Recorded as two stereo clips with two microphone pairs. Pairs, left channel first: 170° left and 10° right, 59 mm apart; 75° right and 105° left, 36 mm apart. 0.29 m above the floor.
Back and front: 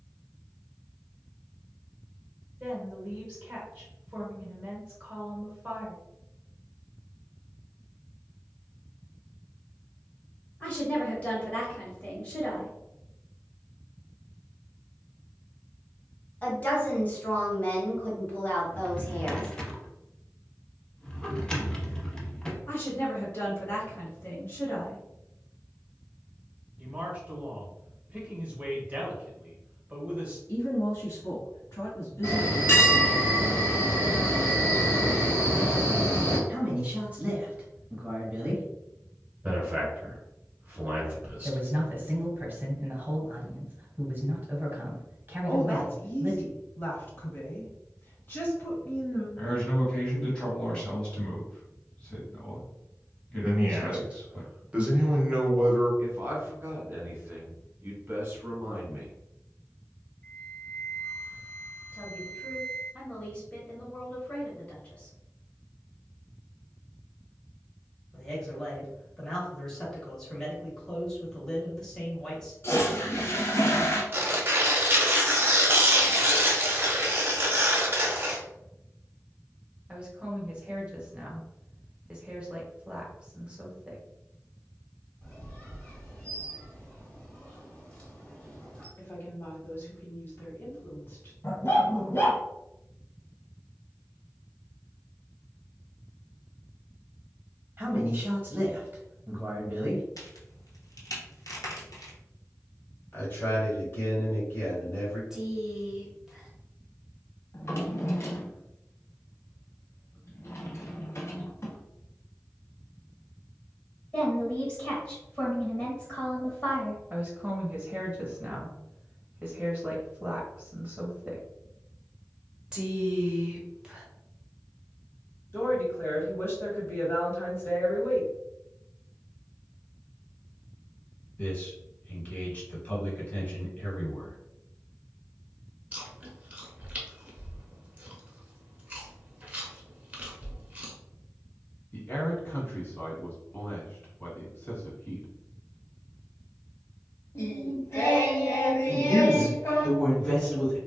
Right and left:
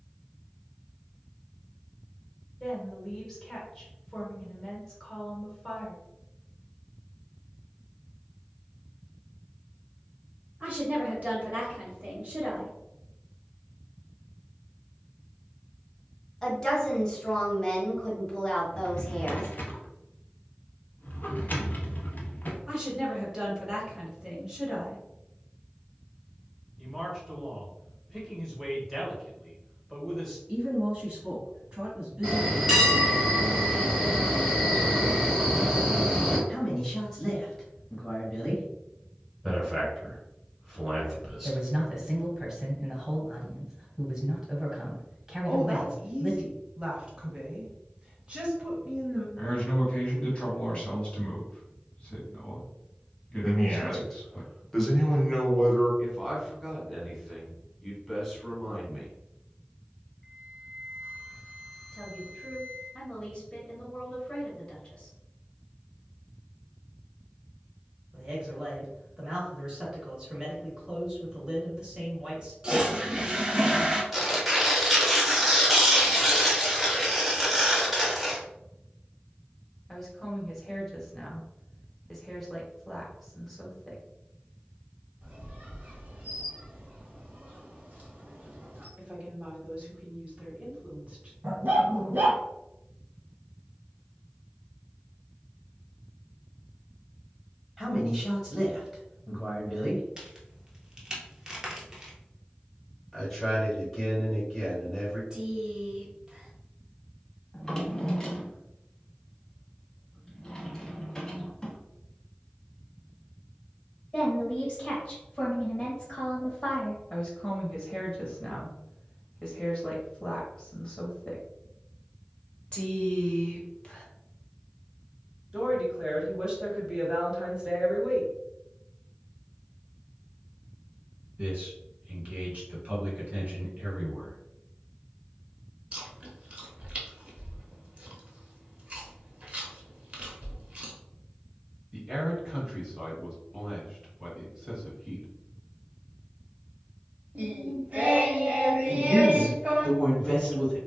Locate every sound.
2.6 s a woman speaking: 10° left, 1.1 m
10.6 s a woman speaking: 120° left, 1.6 m
16.4 s a woman speaking: 140° right, 1.1 m
18.7 s a drawer: 105° right, 0.6 m
22.7 s a woman speaking: 165° left, 1.4 m
26.8 s a man speaking: straight ahead, 1.1 m
30.5 s a woman speaking: 165° left, 1.5 m
32.2 s a bell: 175° left, 1.3 m
36.5 s a man speaking: 5° right, 1.4 m
39.4 s a man speaking: 25° left, 1.7 m
41.4 s a man speaking: 35° left, 1.3 m
45.4 s a woman speaking: 145° left, 1.1 m
49.4 s a man speaking: 120° right, 1.5 m
53.4 s a man speaking: straight ahead, 1.0 m
56.0 s a man speaking: 15° left, 1.2 m
60.2 s a flute: 140° right, 0.7 m
61.9 s a woman speaking: 135° right, 1.1 m
68.1 s a man speaking: 100° left, 1.3 m
72.6 s a toilet flushing: 160° left, 0.7 m
74.1 s tearing paper: 25° left, 0.9 m
79.9 s a woman speaking: 10° left, 1.0 m
85.2 s a squeak: 110° left, 1.3 m
89.0 s a woman speaking: 140° left, 1.3 m
91.4 s a dog barking: 125° left, 1.5 m
97.8 s a man speaking: 15° left, 1.1 m
100.2 s a crack: 175° left, 1.0 m
103.1 s a man speaking: 160° right, 1.8 m
105.3 s a woman speaking: 60° left, 1.0 m
107.5 s a drawer: 150° right, 0.8 m
114.1 s a woman speaking: 130° right, 1.4 m
117.1 s a woman speaking: 40° right, 1.3 m
122.7 s a woman speaking: 55° right, 1.0 m
125.5 s a woman speaking: 155° left, 1.3 m
131.4 s a man speaking: 120° left, 1.8 m
135.9 s chewing: 55° left, 0.9 m
141.9 s a man speaking: 160° left, 1.2 m
147.3 s singing: 140° left, 0.9 m
148.9 s a woman speaking: 125° right, 1.8 m